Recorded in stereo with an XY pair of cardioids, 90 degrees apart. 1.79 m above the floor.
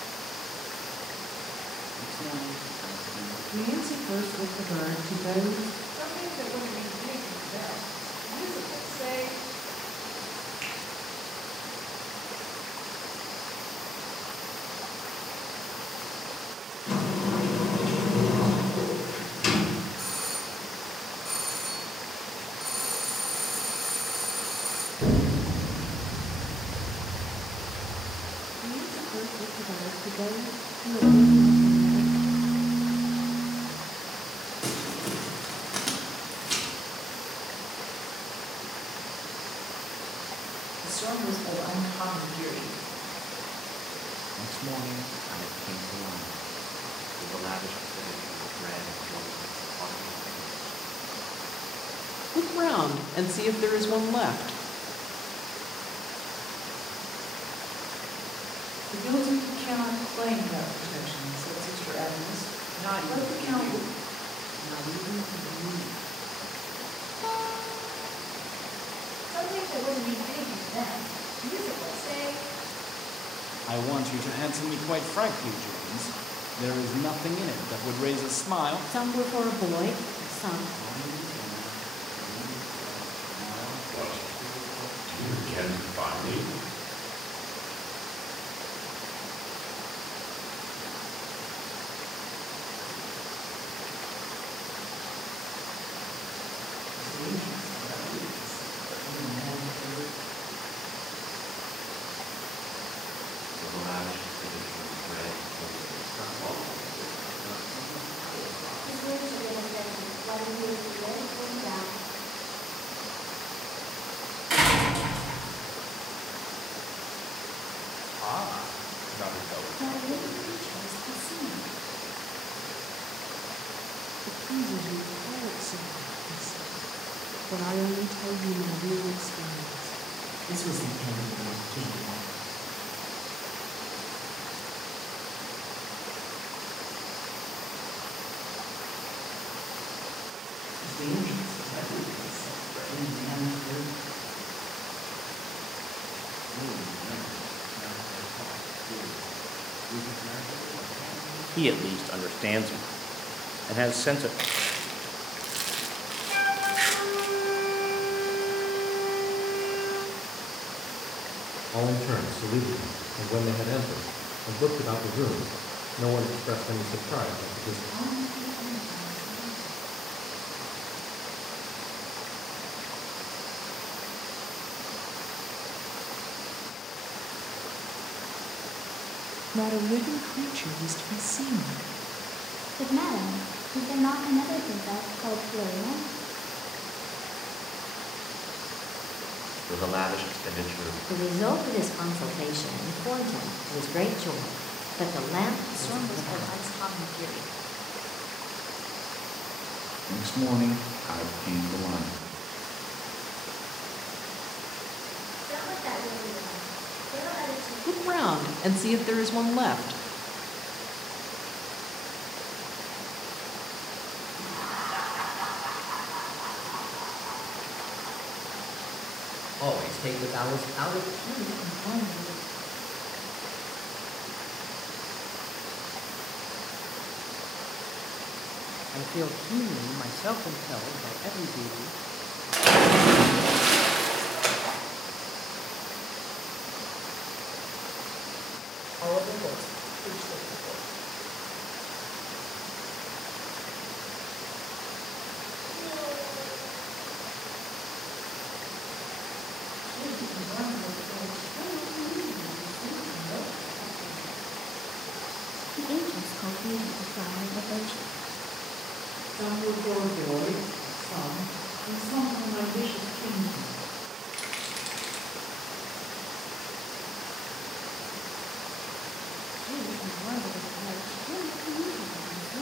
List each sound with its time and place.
2.0 s a man speaking: 25° right, 1.3 m
3.5 s a woman speaking: 60° right, 1.3 m
5.9 s a woman speaking: 55° right, 1.8 m
10.6 s a finger snap: 65° right, 1.6 m
16.9 s a sliding door: 50° left, 0.9 m
20.0 s a doorbell: 5° right, 1.4 m
25.0 s an explosion: 55° right, 2.5 m
28.6 s a woman speaking: 25° right, 0.9 m
31.0 s a piano: 15° left, 1.0 m
34.6 s crumpling: 25° right, 1.4 m
40.8 s a woman speaking: 50° right, 2 m
44.4 s a man speaking: 40° right, 0.6 m
47.2 s a man speaking: 50° right, 0.9 m
52.4 s a woman speaking: 50° left, 0.7 m
58.9 s a woman speaking: 45° right, 2.0 m
62.8 s a woman speaking: 60° right, 1.1 m
67.2 s a guitar: 40° left, 1.0 m
69.3 s a woman speaking: 55° right, 3.5 m
73.7 s a man speaking: 50° left, 0.6 m
78.9 s a woman speaking: 40° left, 0.8 m
80.7 s a man speaking: 45° right, 1.7 m
83.9 s a man speaking: 55° right, 3 m
97.0 s a woman speaking: 60° right, 3.5 m
103.6 s a man speaking: 50° right, 2.5 m
106.1 s a man speaking: 60° right, 2.5 m
108.8 s a woman speaking: 60° right, 2.5 m
114.5 s a door slam: 55° right, 3 m
118.2 s a man speaking: 70° left, 0.7 m
119.8 s a woman speaking: 40° left, 1.3 m
124.3 s a woman speaking: 60° right, 0.6 m
130.5 s a man speaking: 40° right, 1.7 m
140.8 s a woman speaking: 70° right, 3 m
146.5 s a man speaking: 65° right, 1.6 m
151.6 s a man speaking: 10° right, 0.5 m
154.4 s crushing: 45° right, 0.5 m
156.3 s a flute: 60° right, 2.5 m
161.7 s a man speaking: 65° left, 0.6 m
167.9 s a woman speaking: 50° right, 3 m
179.5 s a woman speaking: 30° right, 0.5 m
182.8 s a woman speaking: 10° right, 0.9 m
189.7 s a man speaking: 35° left, 1.3 m
191.1 s a woman speaking: 45° left, 0.8 m
195.7 s a woman speaking: 70° left, 0.5 m
200.1 s a man speaking: straight ahead, 1.1 m
205.5 s a woman speaking: 60° right, 2.0 m
207.9 s a woman speaking: 15° left, 0.7 m
214.4 s laughter: 50° right, 0.9 m
219.6 s a man speaking: 35° left, 1.4 m
221.1 s a woman speaking: 60° left, 1.0 m
228.9 s a man speaking: 45° left, 0.5 m
232.5 s a splash: 55° right, 0.9 m
239.0 s a woman speaking: 30° left, 1.4 m
245.7 s a man speaking: 60° right, 2.5 m
249.8 s a woman speaking: 55° right, 3 m
255.8 s a woman speaking: 10° left, 0.9 m
259.3 s a woman speaking: 55° right, 2 m
264.3 s a rattle: 35° right, 1.0 m
269.6 s a woman speaking: 20° left, 1.0 m